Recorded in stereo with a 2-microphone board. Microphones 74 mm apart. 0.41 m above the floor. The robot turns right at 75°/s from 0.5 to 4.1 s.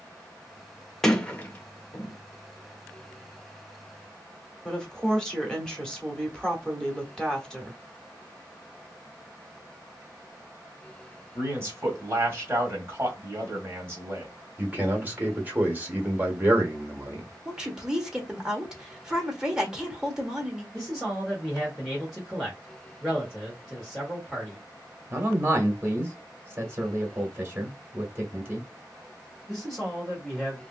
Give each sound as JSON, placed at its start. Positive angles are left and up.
{"t": 1.0, "sound": "a sliding door", "side_deg": 5, "distance_m": 0.8}
{"t": 4.7, "sound": "a woman speaking", "side_deg": 10, "distance_m": 1.1}
{"t": 11.3, "sound": "a man speaking", "side_deg": -35, "distance_m": 1.9}
{"t": 14.6, "sound": "a man speaking", "side_deg": -20, "distance_m": 1.4}
{"t": 17.4, "sound": "a woman speaking", "side_deg": -10, "distance_m": 1.2}
{"t": 20.7, "sound": "a man speaking", "side_deg": 0, "distance_m": 1.4}
{"t": 25.1, "sound": "a man speaking", "side_deg": -20, "distance_m": 1.1}
{"t": 29.5, "sound": "a man speaking", "side_deg": 0, "distance_m": 1.8}